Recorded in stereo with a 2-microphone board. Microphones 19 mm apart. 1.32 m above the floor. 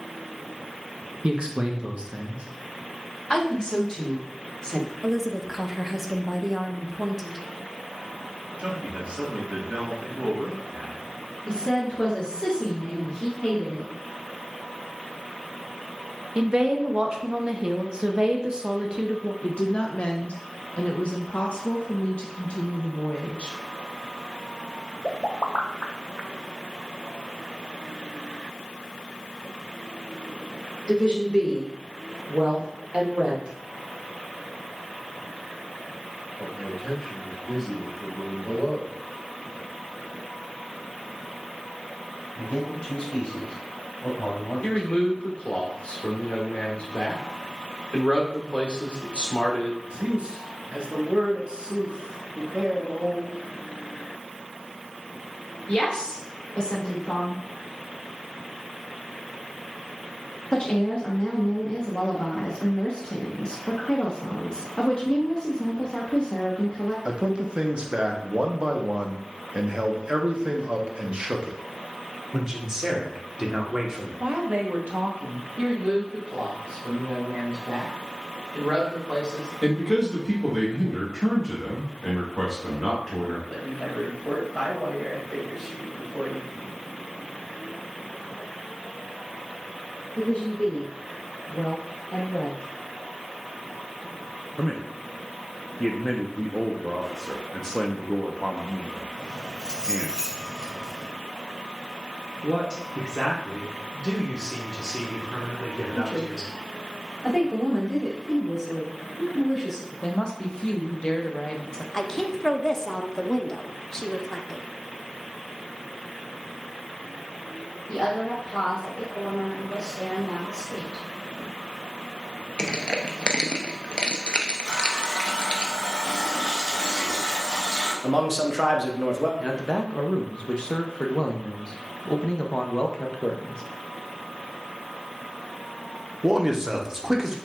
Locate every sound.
1.2 s a man speaking: 50° right (ahead or behind), 0.8 m
3.3 s a woman speaking: 25° left (ahead or behind), 1.5 m
5.0 s a woman speaking: 15° right (ahead or behind), 0.6 m
8.6 s a man speaking: 80° right, 1.5 m
11.4 s a woman speaking: 50° left (ahead or behind), 1.8 m
16.4 s a woman speaking: 35° right (ahead or behind), 0.6 m
19.4 s a woman speaking: 75° left (ahead or behind), 0.5 m
25.0 s a pop: 40° left (ahead or behind), 0.5 m
30.9 s a woman speaking: 60° right (ahead or behind), 1.4 m
36.4 s a man speaking: 10° left (ahead or behind), 2.5 m
42.4 s a man speaking: 55° left (ahead or behind), 2.5 m
44.6 s a man speaking: 75° left (ahead or behind), 1.2 m
49.9 s a man speaking: 75° right (ahead or behind), 1.1 m
55.7 s a woman speaking: 45° left (ahead or behind), 2.5 m
60.5 s a woman speaking: 45° left (ahead or behind), 0.8 m
67.0 s a man speaking: 50° right (ahead or behind), 0.8 m
72.3 s a man speaking: 35° right (ahead or behind), 1.1 m
74.2 s a woman speaking: 80° right, 0.9 m
75.6 s a man speaking: 70° right (ahead or behind), 1.7 m
79.6 s a man speaking: 5° left (ahead or behind), 1.1 m
83.5 s a man speaking: 5° left (ahead or behind), 2 m
90.2 s a woman speaking: 80° left, 0.7 m
94.6 s a man speaking: 15° left (ahead or behind), 0.5 m
99.2 s keys jangling: 35° left (ahead or behind), 1.5 m
102.4 s a man speaking: 35° left (ahead or behind), 0.8 m
105.9 s a woman speaking: 5° right (ahead or behind), 1.7 m
109.9 s a woman speaking: 50° left (ahead or behind), 0.8 m
111.9 s a woman speaking: 20° left (ahead or behind), 0.6 m
117.9 s a woman speaking: 30° left (ahead or behind), 1.5 m
122.6 s crushing: 60° left (ahead or behind), 0.6 m
124.7 s a running tap: 35° right (ahead or behind), 1.0 m
128.0 s a man speaking: 25° right (ahead or behind), 0.8 m
129.4 s a man speaking: 30° left (ahead or behind), 0.7 m
136.2 s a man speaking: 20° right (ahead or behind), 0.8 m